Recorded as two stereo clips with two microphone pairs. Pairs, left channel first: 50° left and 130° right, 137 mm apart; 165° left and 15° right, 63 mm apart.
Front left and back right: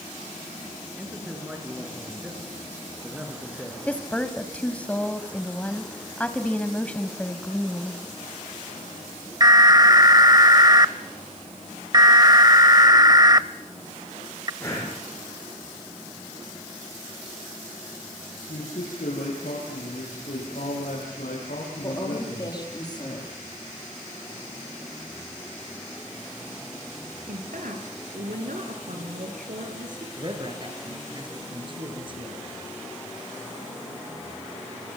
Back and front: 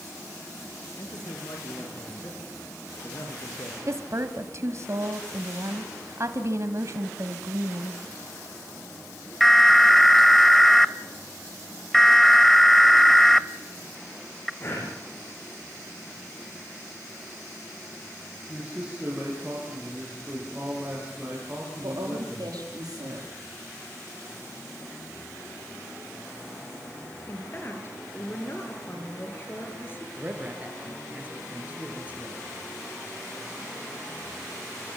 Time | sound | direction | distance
1.0 | a man speaking | 145° left | 5.5 m
3.9 | a woman speaking | 30° right | 1.4 m
9.4 | an alarm | 115° right | 0.7 m
14.6 | breathing | 115° left | 9.5 m
18.5 | a man speaking | 55° left | 8.5 m
21.8 | a woman speaking | 10° right | 8 m
27.3 | a woman speaking | 140° right | 5 m
30.2 | a man speaking | 80° right | 5 m